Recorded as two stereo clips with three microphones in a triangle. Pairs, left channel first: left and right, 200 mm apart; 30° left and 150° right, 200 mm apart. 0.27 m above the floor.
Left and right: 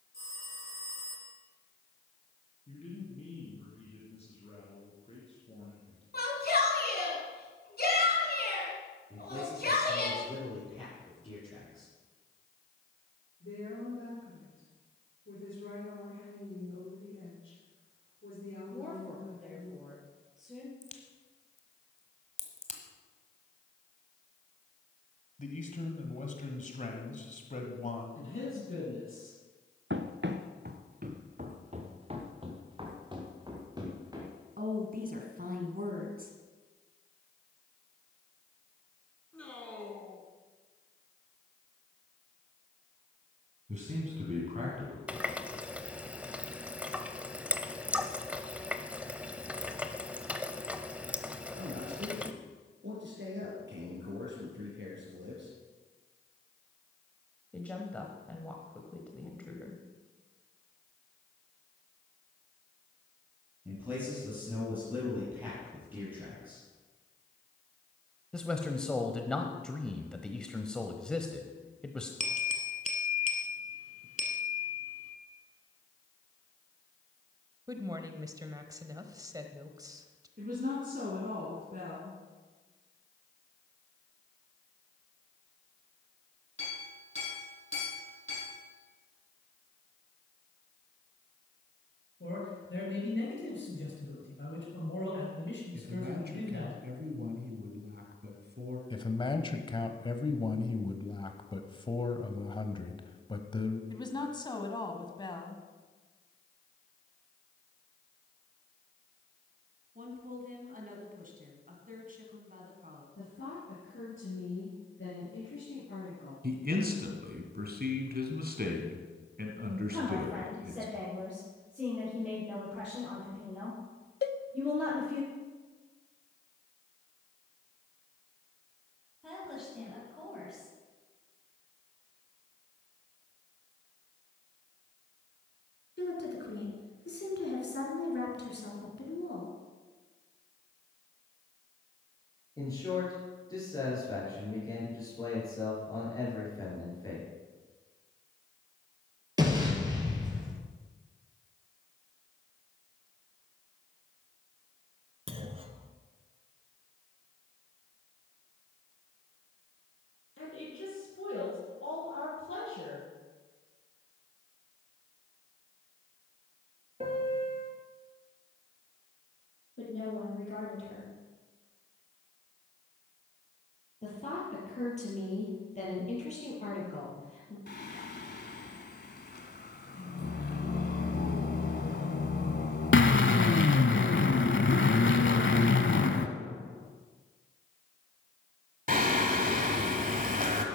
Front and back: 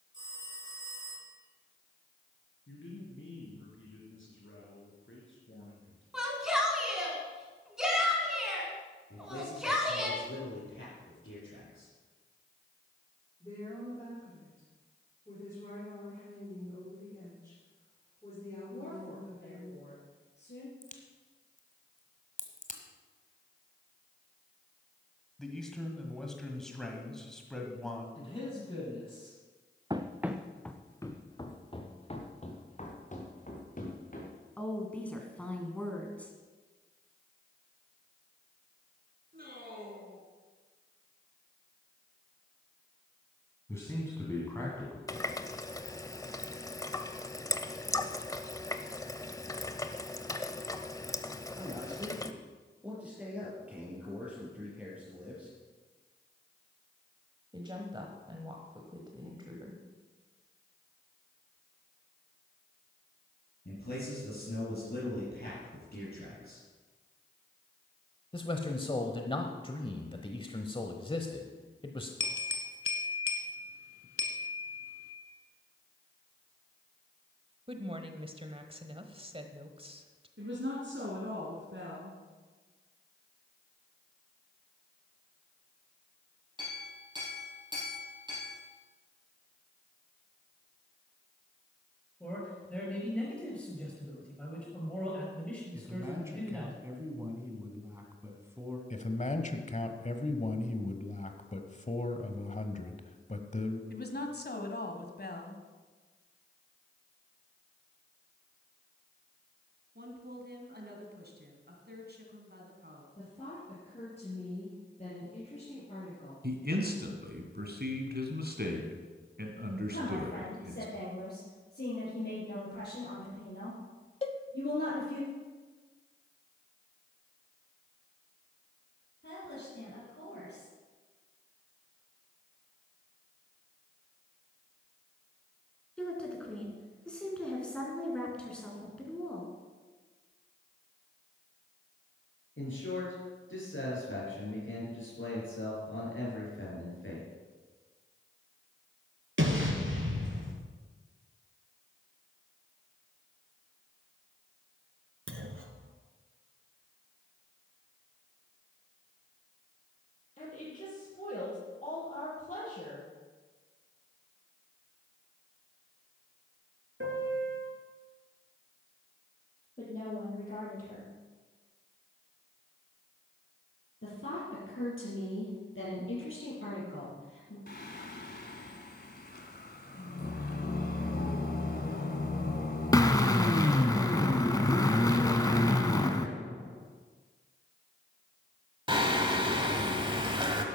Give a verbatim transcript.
You didn't mean your e-business's rattle or create swarming things. We'll kill you! Get out here! We'll kill you! Literally packed with deer tracks. There on the back of it, with his right arm hanging over the edge, was the outline. More for him, therefore. Soon. The eastern and western strands spread wide. And his goodness. Oh, these are fine words. No. There seems to be a practical. Won't you stand up? Candy chorus with three pairs of lips. He jumped up and walked quickly to the intruder. In places, the snow was literally packed with deer tracks. This western soul did not dream that the eastern soul existed. It was... Good morning, Mister Maxineff, said Noakes. It was not so at all with Belle. Or there may be negative suggestibility by which a moral admonition stirs within that. Everyone he would lack but four. If a man should count everyone he would lack but four of a hundred, but the... It was not so at all with Belle. One pulled him, another pushed him, a third shook him by the collar. The thought occurred to me that an interesting article... He instantly perceived his mistake and understood. Come, my friend, said Danglars, seeing that he made no impression on Peppino. You will not refuse... Published him, of course. She looked at the queen, who seemed to have suddenly wrapped herself up in wool. In short, dissatisfaction began to display itself on every feminine face. And it just spoils all our pleasure. But no one regarded her. The thought occurred to me that an interesting article...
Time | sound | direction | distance
0.1 | a phone ringing | 50° left | 7 m
2.7 | a man speaking | 30° left | 4 m
6.1 | a shout | 125° left | 3.5 m
9.1 | a man speaking | 25° left | 7.5 m
13.4 | a woman speaking | 105° left | 6 m
18.7 | a woman speaking | straight ahead | 6 m
20.8 | a crack | 55° left | 1.4 m
25.4 | a man speaking | 115° left | 1.8 m
28.1 | a man speaking | 95° left | 7.5 m
29.9 | running footsteps | 80° right | 1.1 m
34.6 | a woman speaking | 55° right | 2.5 m
39.3 | a man speaking | 175° left | 3 m
43.7 | a man speaking | 45° right | 2.5 m
45.1 | a running tap | 15° right | 0.7 m
51.5 | a man speaking | 65° right | 5 m
57.5 | a woman speaking | 165° left | 1.4 m
63.6 | a man speaking | 10° right | 6.5 m
68.3 | a man speaking | 10° left | 1.0 m
72.2 | a bell | 40° left | 1.3 m
77.7 | a woman speaking | 140° right | 1.1 m
80.4 | a woman speaking | 135° right | 2.5 m
86.6 | a clink | 80° right | 5 m
92.2 | a man speaking | 115° left | 5.5 m
95.7 | a man speaking | 75° right | 2.5 m
98.9 | a man speaking | 40° left | 1.2 m
103.9 | a woman speaking | 30° left | 1.6 m
110.0 | a woman speaking | 130° right | 2.5 m
113.2 | a woman speaking | 85° left | 5 m
116.4 | a man speaking | 120° right | 2 m
119.9 | a woman speaking | 5° right | 6 m
124.2 | a cowbell | 80° left | 0.7 m
129.2 | a woman speaking | 5° right | 7 m
136.0 | a woman speaking | 115° left | 3.5 m
142.6 | a man speaking | 20° left | 5.5 m
149.4 | an explosion | 160° right | 3 m
155.3 | a clunk | 155° right | 1.0 m
160.4 | a woman speaking | 80° left | 7.5 m
167.0 | a piano | 150° right | 2.5 m
169.8 | a woman speaking | 75° left | 7 m
174.0 | a woman speaking | 35° left | 6 m
177.7 | singing | 60° left | 1.2 m
182.9 | a drill | 100° left | 0.9 m
188.9 | singing | 95° right | 1.3 m